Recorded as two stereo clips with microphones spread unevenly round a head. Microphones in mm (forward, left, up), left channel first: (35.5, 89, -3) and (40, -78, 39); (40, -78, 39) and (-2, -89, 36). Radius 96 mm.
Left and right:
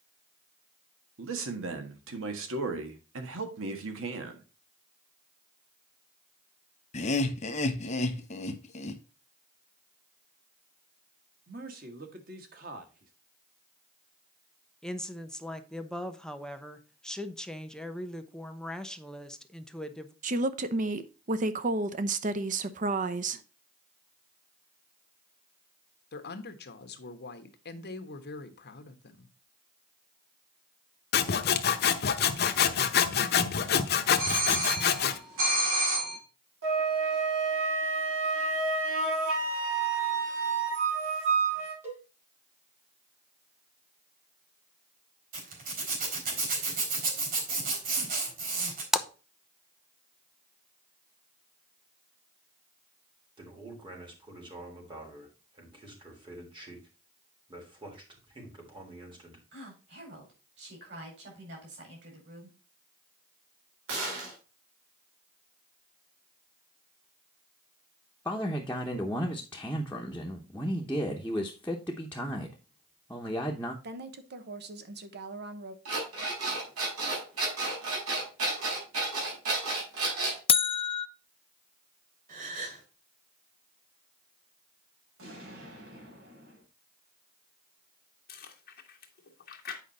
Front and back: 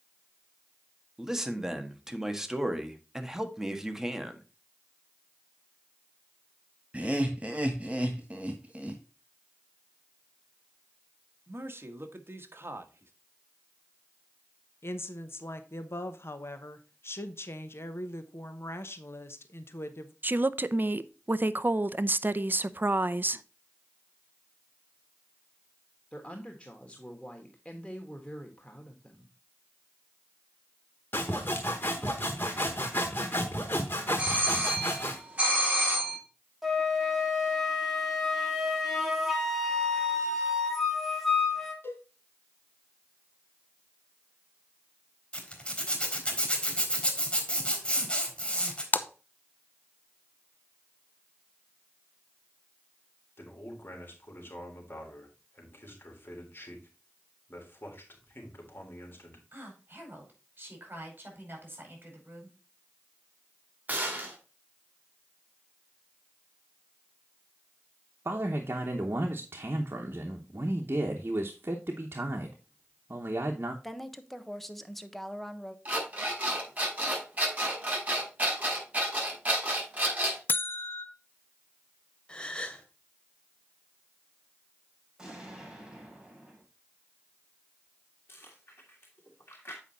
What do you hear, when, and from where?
1.2 s a man speaking: 90° right, 1.6 m
6.9 s laughter: 130° left, 1.1 m
11.5 s a man speaking: 140° right, 1.4 m
14.8 s a woman speaking: 15° left, 1.0 m
20.2 s a woman speaking: 140° right, 0.6 m
26.1 s a woman speaking: 90° left, 1.3 m
31.1 s sawing: 65° left, 0.8 m
34.2 s a doorbell: 110° right, 4.5 m
36.6 s a flute: 80° right, 3.5 m
41.8 s a cowbell: 15° right, 2.5 m
45.3 s a zipper: 50° right, 4 m
48.9 s a splash: 20° left, 0.9 m
53.4 s a man speaking: 25° right, 3.5 m
59.5 s a woman speaking: 125° right, 5 m
63.9 s a gunshot: 115° right, 4.5 m
68.2 s a man speaking: 165° left, 0.8 m
73.8 s a woman speaking: 75° right, 1.1 m
75.8 s an alarm clock: 110° right, 5.5 m
80.5 s a buzzer: 50° left, 0.5 m
82.3 s a gasp: 55° right, 1.8 m
85.2 s an explosion: 95° right, 6 m
88.3 s chewing: 70° left, 1.8 m